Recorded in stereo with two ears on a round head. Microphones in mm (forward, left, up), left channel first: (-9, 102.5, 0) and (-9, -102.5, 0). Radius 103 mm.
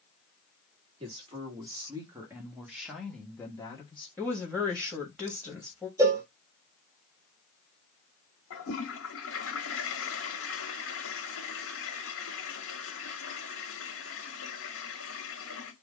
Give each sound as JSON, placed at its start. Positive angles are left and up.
{"t": 1.0, "sound": "a woman speaking", "side_deg": -25, "distance_m": 1.7}
{"t": 4.2, "sound": "a woman speaking", "side_deg": 5, "distance_m": 1.0}
{"t": 6.0, "sound": "a cowbell", "side_deg": -15, "distance_m": 0.7}
{"t": 8.5, "sound": "a toilet flushing", "side_deg": 65, "distance_m": 1.3}